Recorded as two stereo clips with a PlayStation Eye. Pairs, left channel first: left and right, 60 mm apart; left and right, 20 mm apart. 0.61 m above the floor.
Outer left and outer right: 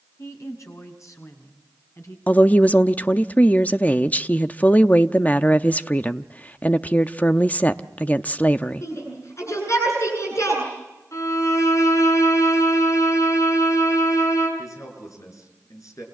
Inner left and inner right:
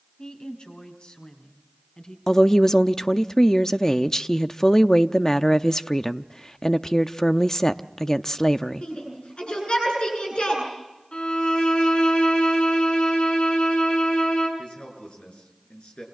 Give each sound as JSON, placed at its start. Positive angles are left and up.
{"t": 0.2, "sound": "a woman speaking", "side_deg": 65, "distance_m": 4.5}
{"t": 2.3, "sound": "a woman speaking", "side_deg": 30, "distance_m": 0.6}
{"t": 8.8, "sound": "a shout", "side_deg": 60, "distance_m": 8.5}
{"t": 11.1, "sound": "a violin", "side_deg": 65, "distance_m": 6.5}
{"t": 14.6, "sound": "a man speaking", "side_deg": 70, "distance_m": 7.5}